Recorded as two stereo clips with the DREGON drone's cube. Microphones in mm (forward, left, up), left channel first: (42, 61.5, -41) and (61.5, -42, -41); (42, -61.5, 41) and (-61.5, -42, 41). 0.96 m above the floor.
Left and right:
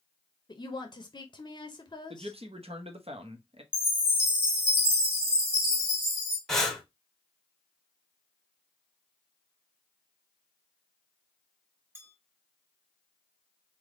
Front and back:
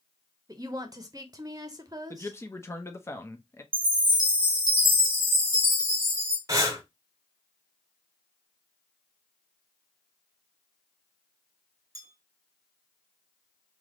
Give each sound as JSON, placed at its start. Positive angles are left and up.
{"t": 0.5, "sound": "a woman speaking", "azimuth_deg": 125, "distance_m": 0.6}
{"t": 2.1, "sound": "a man speaking", "azimuth_deg": -75, "distance_m": 0.7}
{"t": 3.7, "sound": "a chime", "azimuth_deg": -155, "distance_m": 1.7}
{"t": 6.5, "sound": "breathing", "azimuth_deg": -175, "distance_m": 0.9}
{"t": 11.9, "sound": "a bell", "azimuth_deg": -140, "distance_m": 1.0}